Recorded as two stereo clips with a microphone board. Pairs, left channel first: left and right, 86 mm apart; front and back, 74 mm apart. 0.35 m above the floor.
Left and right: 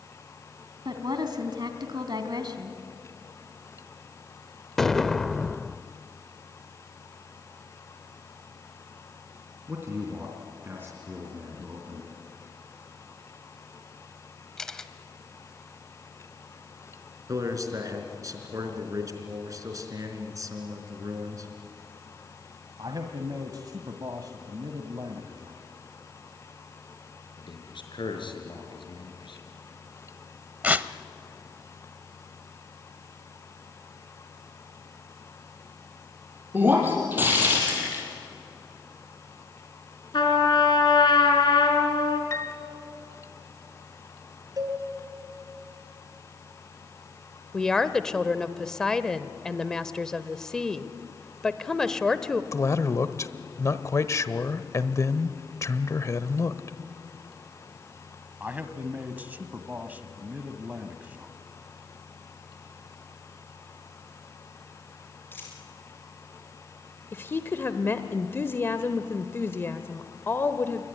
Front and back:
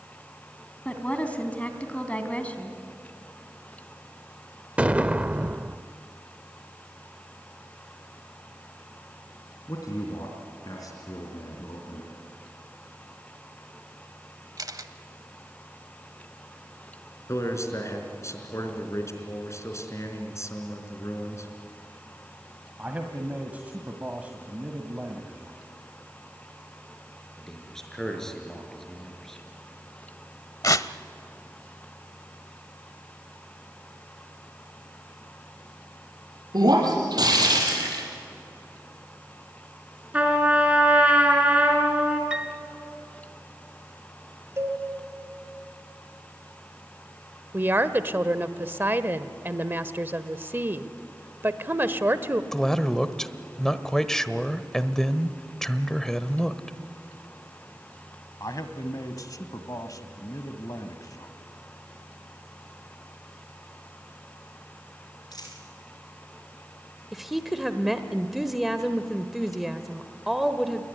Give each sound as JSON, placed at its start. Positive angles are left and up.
{"t": 0.8, "sound": "a woman speaking", "azimuth_deg": -70, "distance_m": 3.0}
{"t": 4.8, "sound": "an explosion", "azimuth_deg": 160, "distance_m": 0.6}
{"t": 9.7, "sound": "a man speaking", "azimuth_deg": -30, "distance_m": 3.5}
{"t": 14.6, "sound": "a camera shutter", "azimuth_deg": 170, "distance_m": 1.2}
{"t": 17.3, "sound": "a man speaking", "azimuth_deg": -45, "distance_m": 4.0}
{"t": 22.8, "sound": "a man speaking", "azimuth_deg": -115, "distance_m": 1.7}
{"t": 27.4, "sound": "a man speaking", "azimuth_deg": 85, "distance_m": 5.0}
{"t": 30.6, "sound": "tearing paper", "azimuth_deg": -25, "distance_m": 0.7}
{"t": 36.5, "sound": "breaking glass", "azimuth_deg": -155, "distance_m": 6.0}
{"t": 40.1, "sound": "a trumpet", "azimuth_deg": 110, "distance_m": 4.0}
{"t": 42.3, "sound": "a piano", "azimuth_deg": 110, "distance_m": 1.4}
{"t": 44.6, "sound": "a cowbell", "azimuth_deg": -130, "distance_m": 3.0}
{"t": 47.5, "sound": "a woman speaking", "azimuth_deg": 165, "distance_m": 1.1}
{"t": 52.5, "sound": "a man speaking", "azimuth_deg": 80, "distance_m": 1.1}
{"t": 58.4, "sound": "a man speaking", "azimuth_deg": -25, "distance_m": 1.8}
{"t": 65.3, "sound": "a dropped coin", "azimuth_deg": 25, "distance_m": 7.0}
{"t": 67.1, "sound": "a woman speaking", "azimuth_deg": 95, "distance_m": 1.1}